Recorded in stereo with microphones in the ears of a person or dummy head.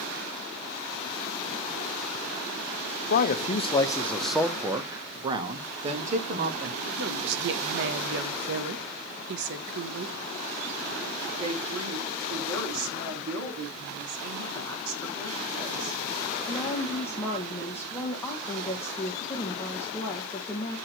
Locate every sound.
3.1 s a man speaking: 55° left (ahead or behind), 0.9 m; by 6.9 s 45° right (ahead or behind), 2 m
7.0 s a woman speaking: 65° right (ahead or behind), 1.4 m
11.4 s a woman speaking: 75° right (ahead or behind), 4 m
16.5 s a woman speaking: 15° left (ahead or behind), 1.4 m